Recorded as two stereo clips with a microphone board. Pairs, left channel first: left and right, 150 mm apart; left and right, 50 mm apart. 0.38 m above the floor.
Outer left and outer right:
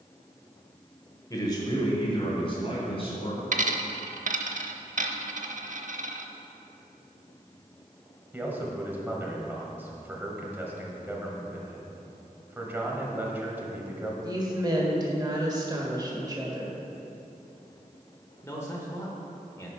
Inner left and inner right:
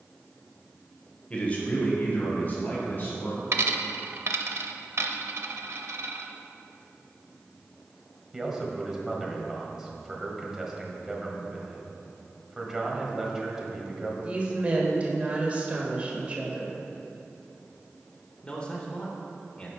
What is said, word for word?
It is really either of its lightness or He also put his mother in bonds for her contesting the government with him, for John had left her to be the governor. These men did not astonish each other. No such luck, Aunt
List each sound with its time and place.
1.3 s a man speaking: 25° left (ahead or behind), 1.1 m; by 3.4 s 40° left (ahead or behind), 2.5 m
3.5 s a dropped coin: 60° right (ahead or behind), 0.6 m
8.3 s a man speaking: 15° right (ahead or behind), 1.6 m
14.2 s a woman speaking: 25° right (ahead or behind), 1.4 m
18.4 s a man speaking: 20° left (ahead or behind), 1.4 m